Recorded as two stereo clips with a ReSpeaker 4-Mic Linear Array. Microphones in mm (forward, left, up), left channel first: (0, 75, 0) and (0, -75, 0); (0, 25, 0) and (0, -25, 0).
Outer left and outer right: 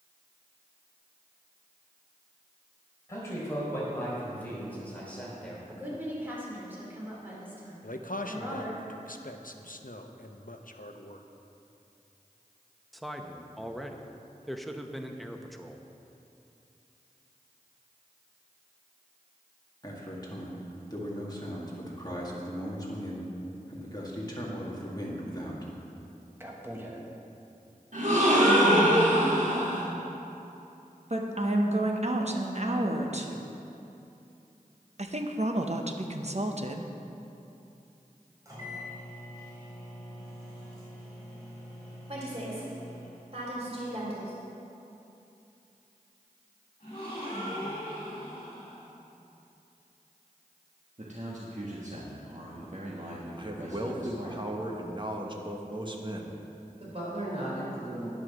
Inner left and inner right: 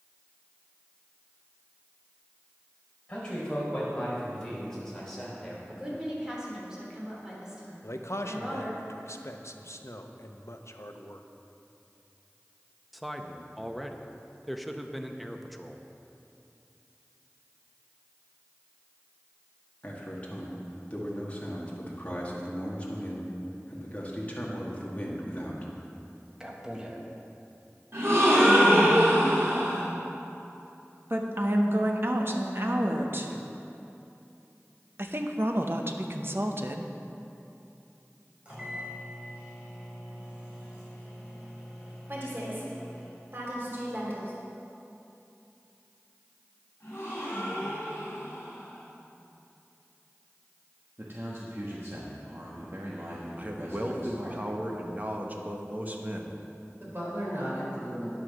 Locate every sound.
3.1 s a man speaking: 20° left (ahead or behind), 4.5 m; by 5.6 s 5° left (ahead or behind), 3 m
5.7 s a woman speaking: 15° right (ahead or behind), 3 m
7.8 s a man speaking: 65° left (ahead or behind), 0.7 m
12.9 s a man speaking: centre (ahead or behind), 0.7 m
19.8 s a man speaking: 25° left (ahead or behind), 1.9 m
26.4 s a man speaking: 15° right (ahead or behind), 1.4 m
27.9 s a gasp: 60° right (ahead or behind), 2.5 m
31.1 s a woman speaking: 50° right (ahead or behind), 1.1 m
35.0 s a woman speaking: 50° right (ahead or behind), 0.8 m
38.5 s a microwave: 25° right (ahead or behind), 4 m
42.1 s a woman speaking: 45° right (ahead or behind), 3 m
46.8 s a gasp: 45° left (ahead or behind), 4.5 m
51.0 s a man speaking: 55° right (ahead or behind), 1.3 m
53.4 s a man speaking: 35° right (ahead or behind), 1.1 m
56.8 s a woman speaking: 45° right (ahead or behind), 4.5 m